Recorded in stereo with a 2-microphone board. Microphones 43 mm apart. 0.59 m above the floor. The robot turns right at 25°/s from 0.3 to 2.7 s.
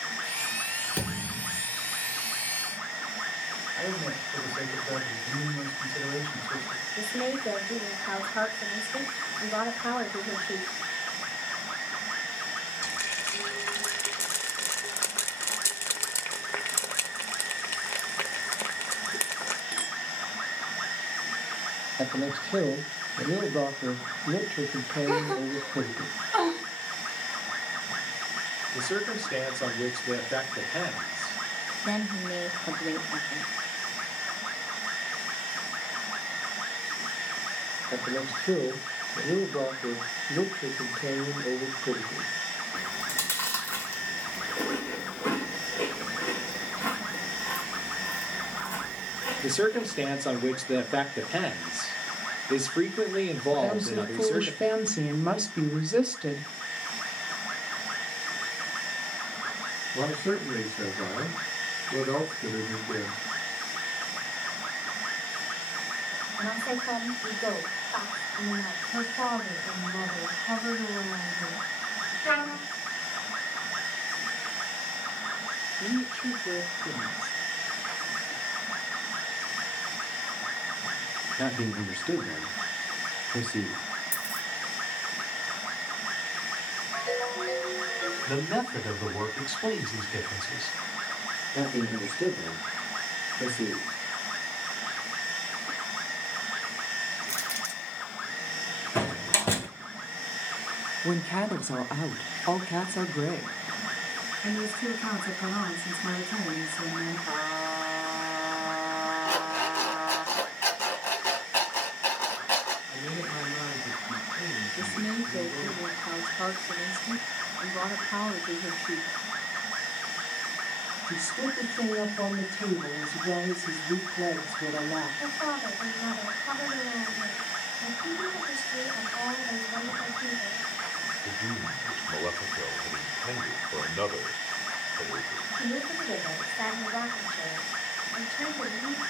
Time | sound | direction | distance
1.0 | a thud | 40° left (ahead or behind) | 4 m
3.8 | a man speaking | 45° left (ahead or behind) | 1.8 m
6.9 | a woman speaking | 50° left (ahead or behind) | 2.5 m
12.8 | frying | 70° left (ahead or behind) | 0.5 m
19.7 | a clink | 30° right (ahead or behind) | 1.7 m
22.0 | a man speaking | 30° right (ahead or behind) | 0.9 m
25.1 | a gasp | 30° right (ahead or behind) | 1.7 m
28.7 | a man speaking | 20° left (ahead or behind) | 1.4 m
31.8 | a woman speaking | 20° left (ahead or behind) | 0.8 m
37.9 | a man speaking | 50° left (ahead or behind) | 1.2 m
42.8 | chewing | 70° left (ahead or behind) | 1.5 m
49.4 | a man speaking | 20° right (ahead or behind) | 0.7 m
53.5 | a woman speaking | 25° right (ahead or behind) | 0.9 m
59.9 | a man speaking | 80° left | 6 m
66.4 | a woman speaking | 65° left (ahead or behind) | 1.8 m
68.9 | a woman speaking | 60° left (ahead or behind) | 4 m
72.2 | a trumpet | 65° left (ahead or behind) | 2.5 m
75.8 | a woman speaking | 10° right (ahead or behind) | 0.7 m
81.4 | a man speaking | 30° left (ahead or behind) | 0.8 m
84.1 | a dropped coin | 80° left | 4.5 m
86.9 | a ringtone | 80° left | 2 m
88.2 | a man speaking | 20° left (ahead or behind) | 1.7 m
91.5 | a man speaking | 65° left (ahead or behind) | 4.5 m
97.2 | crushing | 85° left | 3 m
99.0 | a door slam | 70° left (ahead or behind) | 1.9 m
101.0 | a woman speaking | 45° left (ahead or behind) | 0.8 m
104.4 | a woman speaking | 60° left (ahead or behind) | 4 m
107.3 | a trumpet | 25° right (ahead or behind) | 0.8 m
109.2 | an alarm clock | 80° left | 1.9 m
112.9 | a man speaking | 65° left (ahead or behind) | 3 m
114.7 | a woman speaking | 10° left (ahead or behind) | 1.0 m
121.1 | a woman speaking | 75° left (ahead or behind) | 3 m
125.2 | a woman speaking | 60° left (ahead or behind) | 4 m
131.2 | a man speaking | 5° right (ahead or behind) | 2.0 m
135.6 | a woman speaking | 20° left (ahead or behind) | 1.5 m